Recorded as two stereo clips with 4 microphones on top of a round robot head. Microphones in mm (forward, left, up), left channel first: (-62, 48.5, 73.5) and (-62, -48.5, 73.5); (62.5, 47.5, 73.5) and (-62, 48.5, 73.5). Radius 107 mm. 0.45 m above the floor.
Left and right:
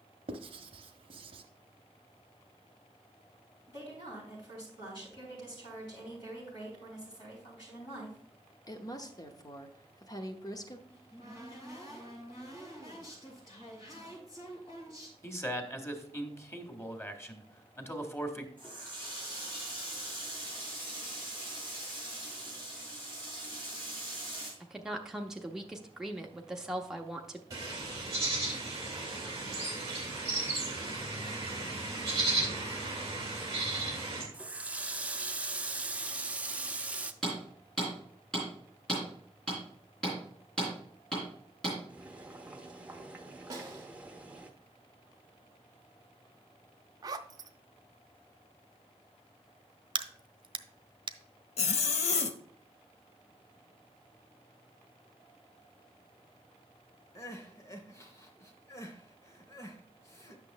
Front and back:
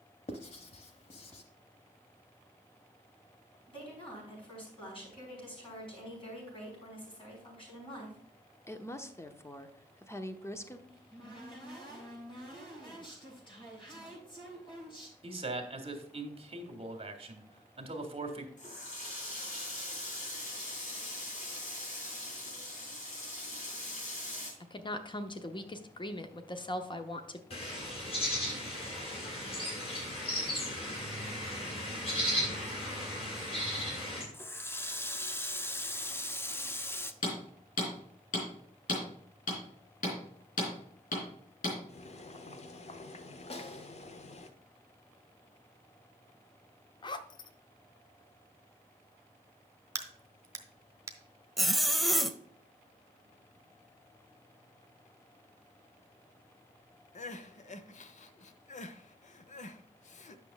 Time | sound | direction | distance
0.3 | writing | 50° right | 0.6 m
3.7 | a woman speaking | 45° left | 5 m
8.7 | a woman speaking | 65° left | 0.9 m
10.9 | a cupboard door | 45° left | 3 m
15.2 | a man speaking | 150° left | 1.6 m
18.6 | a running tap | 20° left | 3 m
24.6 | a woman speaking | 10° right | 0.9 m
27.5 | a bird | 35° right | 2.5 m
34.3 | a running tap | 40° right | 0.7 m
37.2 | hammering | 5° left | 3.5 m
41.9 | boiling | 15° right | 0.8 m
43.5 | a snare drum | 35° right | 1.0 m
47.0 | a zipper | 45° right | 0.5 m
50.0 | a crack | 115° right | 0.7 m
51.6 | a zipper | 90° left | 0.5 m
57.1 | crying | 25° left | 0.7 m